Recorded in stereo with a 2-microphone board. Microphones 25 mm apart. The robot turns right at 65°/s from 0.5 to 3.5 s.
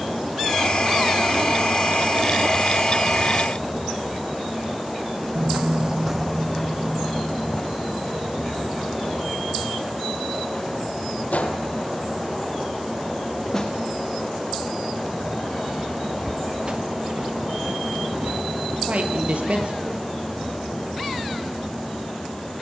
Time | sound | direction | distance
5.3 | footsteps | 75° right (ahead or behind) | 0.5 m
11.3 | a gunshot | 80° left | 3 m
13.5 | a snare drum | 15° left (ahead or behind) | 3 m
16.2 | footsteps | 30° right (ahead or behind) | 4 m
18.9 | a man speaking | 60° right (ahead or behind) | 4 m